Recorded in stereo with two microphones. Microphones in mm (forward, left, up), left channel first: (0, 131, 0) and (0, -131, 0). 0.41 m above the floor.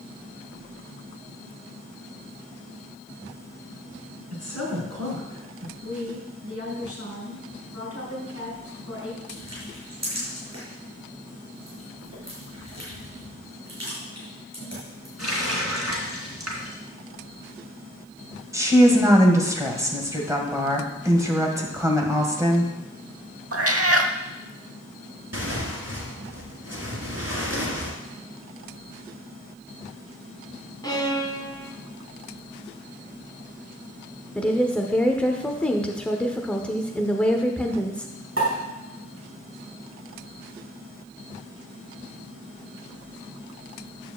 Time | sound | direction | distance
4.3 | a woman speaking | 65° right (ahead or behind) | 4.5 m
5.8 | a woman speaking | 60° right (ahead or behind) | 5 m
9.3 | crushing | 80° right | 5.5 m
15.2 | a running tap | 80° right | 2.5 m
18.5 | a woman speaking | 10° right (ahead or behind) | 1.9 m
23.5 | a cat meowing | 60° right (ahead or behind) | 0.8 m
25.3 | tearing paper | 65° right (ahead or behind) | 2 m
30.8 | a violin | 15° left (ahead or behind) | 1.3 m
34.4 | a woman speaking | 5° left (ahead or behind) | 0.8 m
38.4 | a pop | 50° right (ahead or behind) | 4 m